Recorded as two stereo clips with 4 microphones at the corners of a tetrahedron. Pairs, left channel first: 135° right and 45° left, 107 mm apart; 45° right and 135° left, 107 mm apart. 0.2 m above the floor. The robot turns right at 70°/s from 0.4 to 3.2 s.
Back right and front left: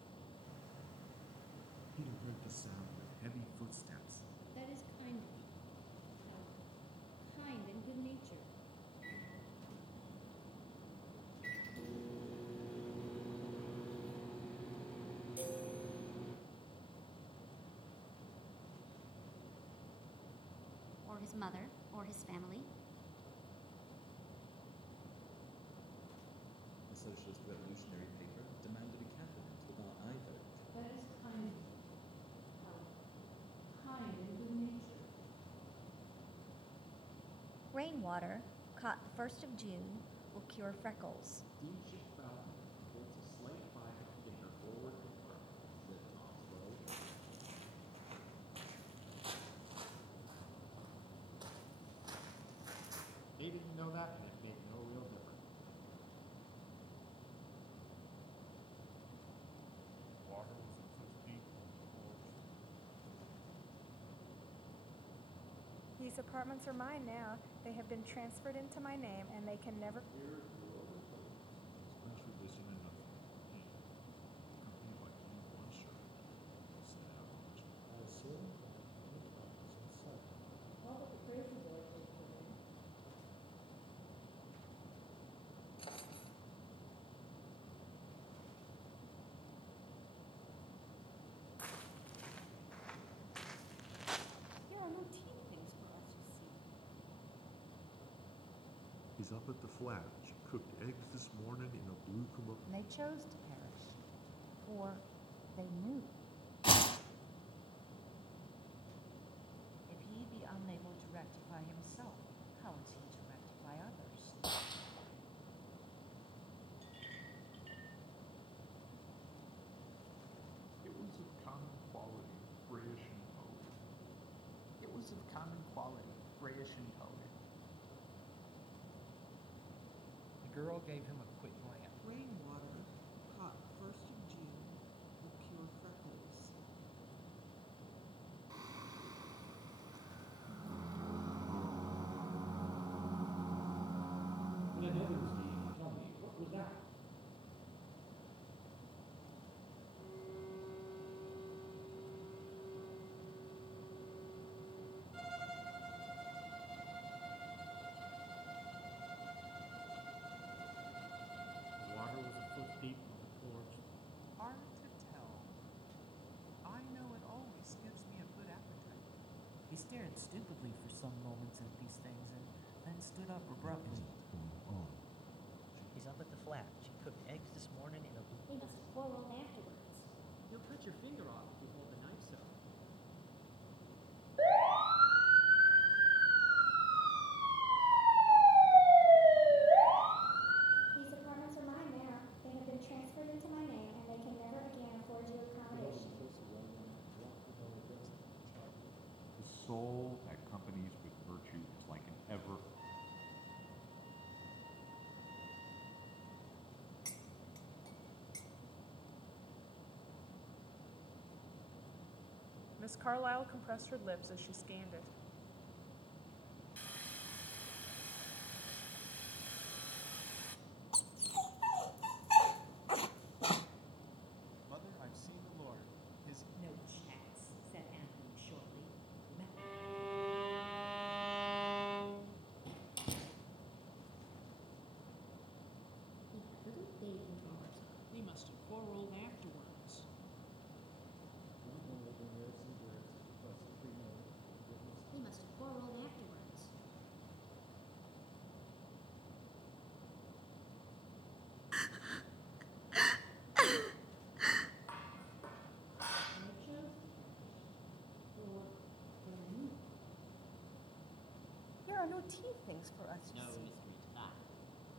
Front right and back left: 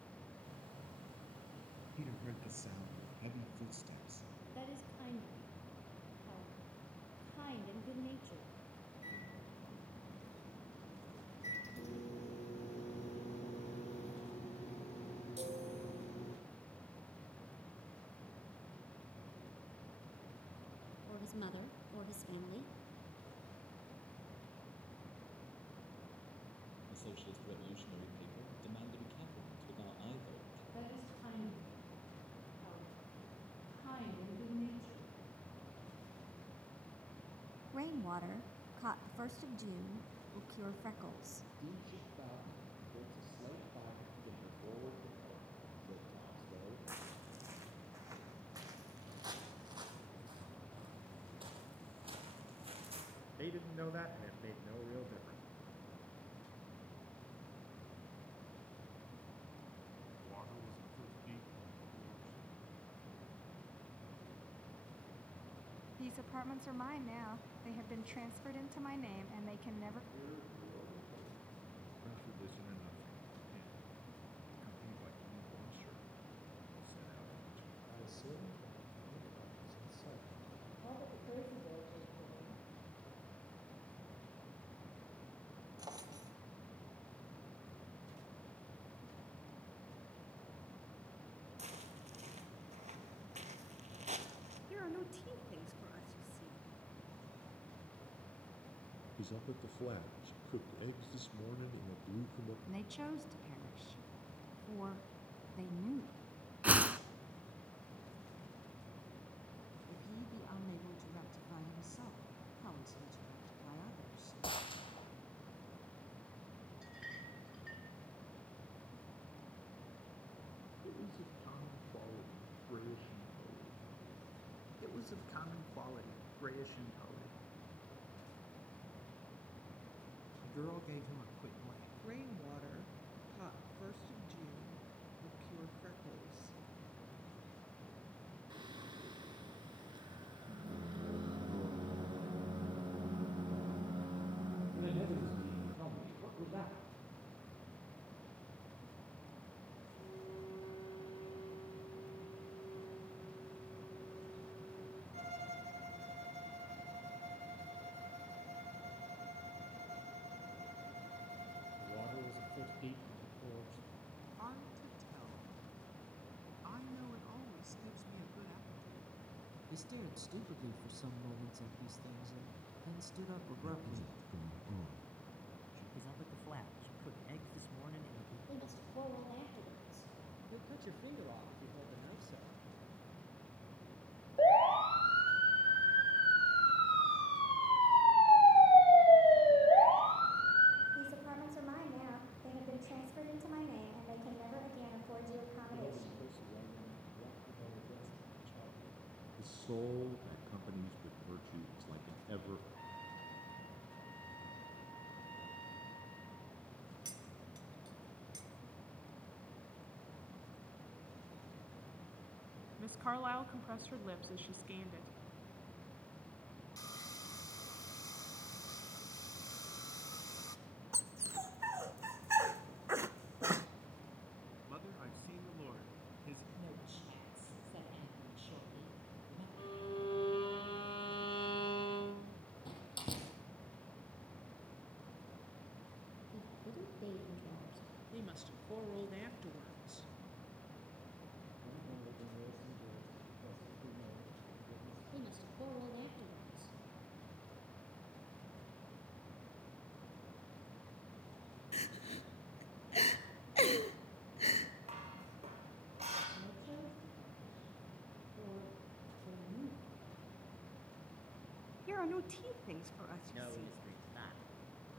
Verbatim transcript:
Peter heard the sound of heavy footsteps. That is kind of you. Kind and good-natured. Or his mother, or his family. The Socialist Revolutionary paper demanded encampment without either. That is kind. Kind and good-natured. Rainwater, caught the first of June, will cure freckles. Each spout takes a slight fire with her forward hipper. Lift off slow. They didn't know that, and it made no real difference. Water was a foot deep on the floors. These apartments are mine now. They have been transferred into my name, and they can never... French religion and nothing. And accompanied by only one shirt, set out in the church. I assume the apartments in sight. All but the crazy boy was born. There are no tea things for us, you see. He's up at the flat. She cooked eggs this morning in a blue camo. And they chose to perish, for they knew. If he be unable to rectify himself, how is he to rectify others? It was of common quality, grayish and cold. It was of common quality, grayish and cold. The girl gave him a quick glance. Rainwater, caught first of June, will cure freckles. Good heavens, Dean, tell me, what was that? Deep on the porch. Hard to tell. I know it always gives me a good appetite. He stared stupidly for some moments at these things and then stood up abruptly. Going on? He's up at the flat. She cooked eggs this morning and they must have quarreled afterwards. You'll cut your finger off if you hold the knife so. Soul accompanies with virtue is like an ever. Miss Carlyle compressed her lips as she scanned it. Mother, I've seen the Lord. His no chance, said Anthony shortly. They must have quarreled afterwards. They must have quarreled afterwards. There are no tea things for us. No history to that.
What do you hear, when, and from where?
2.0 s a man speaking: 30° left, 2.5 m; by 4.5 s 115° left, 2.5 m
4.5 s a woman speaking: 115° right, 4.5 m
9.0 s a microwave: 55° right, 5.5 m
15.4 s a chime: 120° left, 2.0 m
21.1 s a woman speaking: 35° right, 2.0 m
26.9 s a man speaking: 80° right, 5 m
30.7 s a woman speaking: 110° right, 9 m
37.7 s a woman speaking: 120° left, 1.0 m
41.6 s a man speaking: straight behind, 3.5 m
46.9 s footsteps: 65° left, 6 m; by 53.1 s 100° left, 7.5 m
53.4 s a man speaking: 160° right, 2.5 m
60.1 s a man speaking: 20° left, 1.6 m
66.0 s a woman speaking: 70° left, 1.0 m
70.1 s a man speaking: 85° left, 8.5 m
72.0 s a man speaking: 150° right, 2.5 m
77.9 s a man speaking: 10° left, 6.5 m
80.8 s a woman speaking: 95° right, 5.5 m
85.8 s a drawer: 170° right, 2 m
91.6 s footsteps: 150° left, 6 m; by 94.6 s 125° left, 2.5 m
94.7 s a woman speaking: 45° left, 2 m
99.2 s a man speaking: 70° right, 2.0 m
102.7 s a woman speaking: 40° left, 1.0 m
106.6 s a whoosh: 155° right, 0.9 m
109.9 s a woman speaking: 65° right, 1.6 m
114.4 s a gunshot: 85° right, 1.9 m
116.8 s a clink: 50° left, 4 m
120.8 s a man speaking: 45° right, 1.9 m
124.8 s a man speaking: 95° right, 2 m
130.4 s a man speaking: 15° right, 1.3 m
132.0 s a woman speaking: 55° left, 2.5 m
138.5 s singing: 95° left, 1.7 m
144.8 s a man speaking: 75° left, 6.5 m
149.9 s a violin: 85° right, 5 m
155.1 s a violin: 130° left, 4 m
161.8 s a man speaking: 65° right, 3 m
164.4 s a woman speaking: 95° left, 1.9 m
169.7 s a man speaking: 105° left, 2 m
173.6 s a man speaking: straight behind, 1.6 m
175.9 s a man speaking: 65° right, 1.0 m
178.5 s a woman speaking: 65° right, 8 m
180.5 s a man speaking: 85° left, 3 m
184.4 s a siren: straight ahead, 4.5 m; by 190.8 s 10° right, 9.5 m
190.9 s a woman speaking: 160° right, 9.5 m
195.7 s a man speaking: 10° right, 5.5 m
199.4 s a man speaking: 155° left, 1.4 m
202.7 s a trumpet: 25° left, 6.5 m
207.1 s cutlery clinking: 175° left, 1.3 m
212.8 s a woman speaking: 80° left, 1.3 m
216.8 s sawing: 70° right, 1.4 m
220.9 s a dog barking: 160° right, 0.6 m
224.7 s a man speaking: 70° left, 1.7 m
226.6 s a woman speaking: 115° left, 5.5 m
229.6 s a violin: 40° right, 1.9 m
232.7 s a door slam: 90° right, 4.5 m
236.3 s a woman speaking: 90° right, 3.5 m
238.1 s a woman speaking: 140° right, 2.5 m
241.6 s a man speaking: 115° left, 5 m
245.1 s a woman speaking: 175° left, 3 m
251.7 s crying: 40° right, 1.0 m
254.9 s dishes clattering: 155° left, 6.5 m
256.4 s a woman speaking: 70° left, 5.5 m
261.9 s a woman speaking: 120° right, 1.2 m
263.3 s a man speaking: 160° right, 3 m